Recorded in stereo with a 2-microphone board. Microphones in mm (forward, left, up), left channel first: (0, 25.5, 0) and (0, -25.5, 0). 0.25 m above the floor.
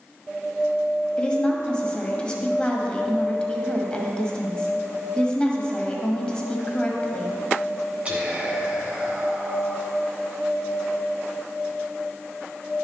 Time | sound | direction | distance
1.2 | a woman speaking | 20° left (ahead or behind) | 1.1 m
8.1 | whispering | 30° right (ahead or behind) | 1.9 m